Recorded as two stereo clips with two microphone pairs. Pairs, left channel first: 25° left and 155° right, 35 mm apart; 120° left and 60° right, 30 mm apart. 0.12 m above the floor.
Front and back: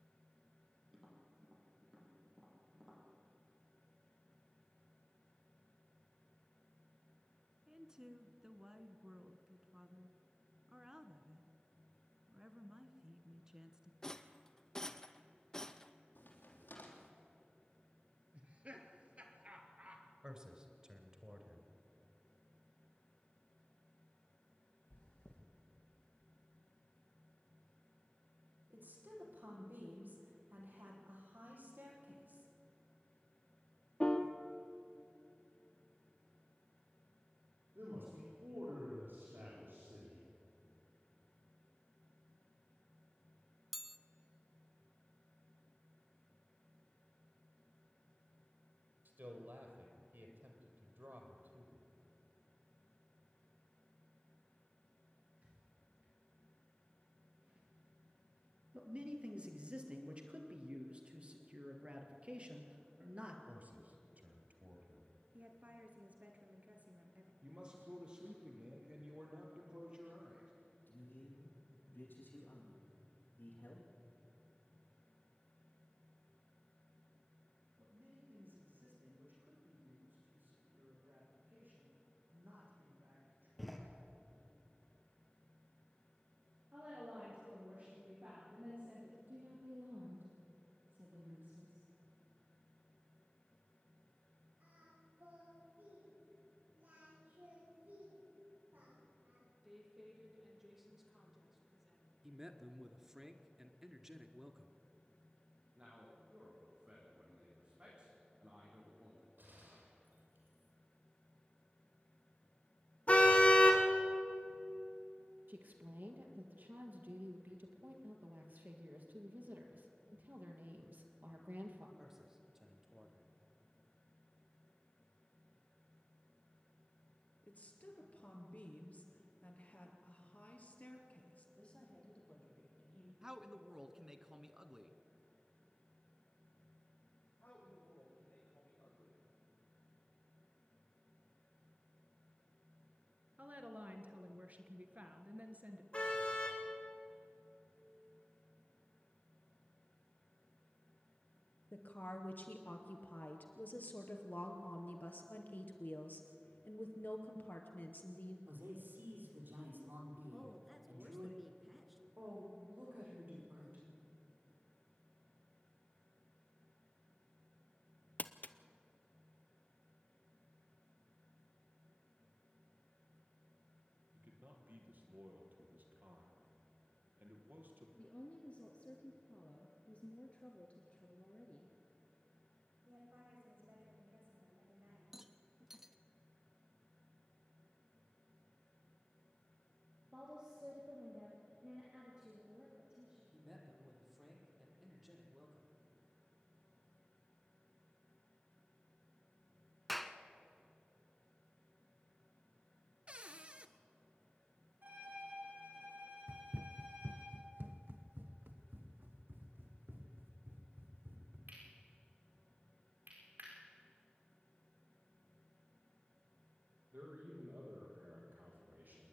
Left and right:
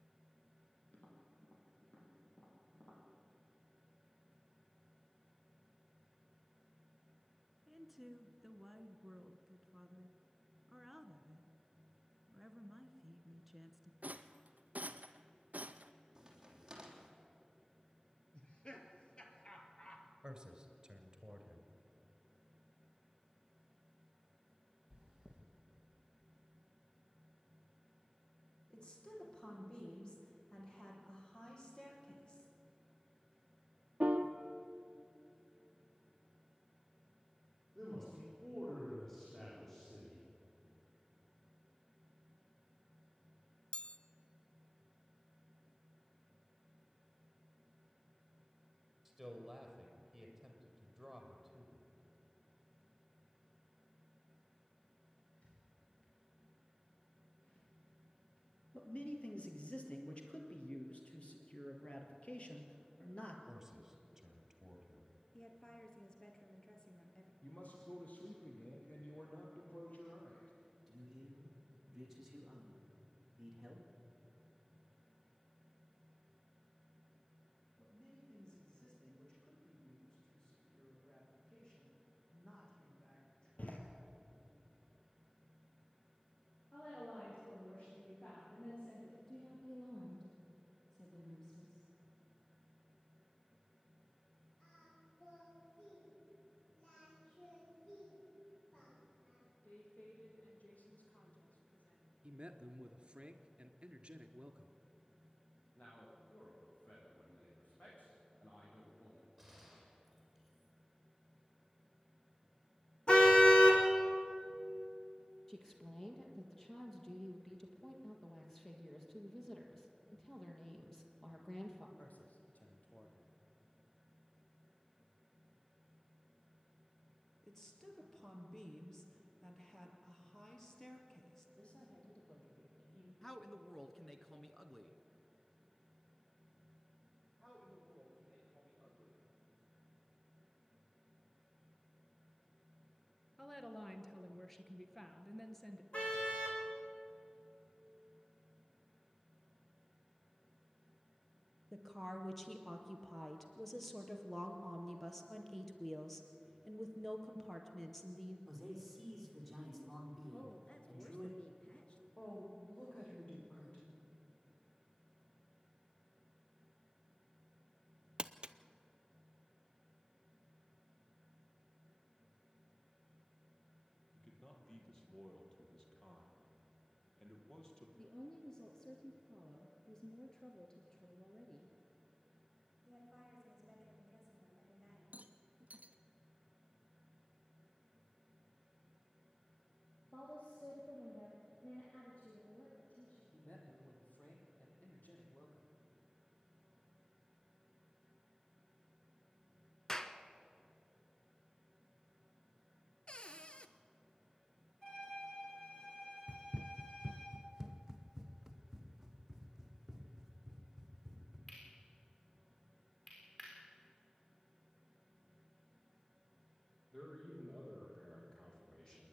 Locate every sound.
0.9 s tapping: 115° left, 4.5 m
7.7 s a woman speaking: 135° right, 1.2 m
14.0 s a rattle: 50° right, 0.8 m
16.1 s a crack: 10° left, 3 m
18.3 s laughter: 160° left, 2.5 m
20.2 s a man speaking: 105° right, 2 m
24.9 s chewing: 30° left, 3.5 m
28.7 s a woman speaking: 175° left, 5 m
34.0 s a piano: 35° right, 1.2 m
37.8 s a man speaking: 160° right, 5 m
43.7 s a chime: 120° left, 0.5 m
49.0 s a man speaking: 145° right, 4 m
55.3 s a squeak: 155° left, 5.5 m
58.7 s a man speaking: 150° left, 3 m
63.5 s a man speaking: 135° right, 3 m
65.3 s a woman speaking: 170° left, 1.8 m
67.4 s a man speaking: 140° left, 2.5 m
70.9 s a man speaking: 25° left, 4.5 m
77.8 s a man speaking: straight behind, 6 m
83.6 s a door slam: 110° left, 2.5 m
86.7 s a woman speaking: 160° left, 7.5 m
89.3 s a woman speaking: 170° right, 4.5 m
94.6 s singing: 170° left, 9 m
99.6 s a woman speaking: 115° left, 5.5 m
102.2 s a man speaking: 85° right, 1.5 m
105.8 s a man speaking: 140° left, 8.5 m
109.4 s a gunshot: 155° right, 5 m
113.1 s a car horn: 70° left, 2.5 m
115.5 s a woman speaking: 170° right, 3 m
122.0 s a man speaking: 125° left, 4 m
127.4 s a woman speaking: 50° left, 3 m
131.6 s a woman speaking: 75° left, 5 m
133.2 s a man speaking: 165° left, 1.2 m
137.4 s a man speaking: 45° left, 6.5 m
143.4 s a woman speaking: 165° right, 1.7 m
145.9 s a car horn: 75° left, 3.5 m
151.7 s a woman speaking: 35° left, 2 m
158.5 s a man speaking: 160° right, 5 m
160.3 s a woman speaking: 115° left, 1.5 m
162.2 s a woman speaking: 165° left, 7.5 m
168.2 s crumpling: 10° right, 0.6 m
174.1 s a man speaking: straight behind, 3.5 m
178.0 s a woman speaking: 60° left, 1.8 m
182.8 s a woman speaking: 155° right, 6.5 m
185.1 s a rattle: 80° right, 0.9 m
190.1 s a woman speaking: 135° left, 3.5 m
193.3 s a man speaking: 115° left, 4.5 m
199.9 s a clap: 100° left, 0.9 m
203.1 s a cupboard door: 150° left, 0.9 m
204.8 s a violin: straight behind, 8.5 m
206.3 s running footsteps: 95° right, 0.6 m; by 211.4 s 155° right, 4 m
211.5 s cutlery clinking: 165° right, 7 m
216.9 s a man speaking: straight behind, 6 m